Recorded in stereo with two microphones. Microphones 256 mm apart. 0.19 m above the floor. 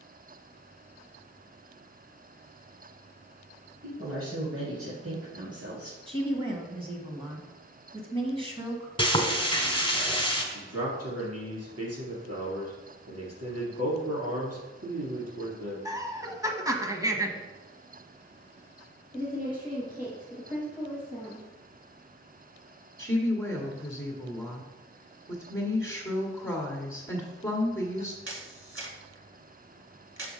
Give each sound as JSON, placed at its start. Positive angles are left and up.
{"t": 3.8, "sound": "a woman speaking", "side_deg": -55, "distance_m": 4.0}
{"t": 6.1, "sound": "a woman speaking", "side_deg": -20, "distance_m": 1.6}
{"t": 9.0, "sound": "frying", "side_deg": 20, "distance_m": 1.2}
{"t": 10.5, "sound": "a man speaking", "side_deg": -70, "distance_m": 3.5}
{"t": 15.8, "sound": "laughter", "side_deg": -15, "distance_m": 1.0}
{"t": 19.1, "sound": "a woman speaking", "side_deg": -5, "distance_m": 3.0}
{"t": 23.0, "sound": "a woman speaking", "side_deg": 10, "distance_m": 1.6}
{"t": 28.3, "sound": "a camera shutter", "side_deg": -55, "distance_m": 1.4}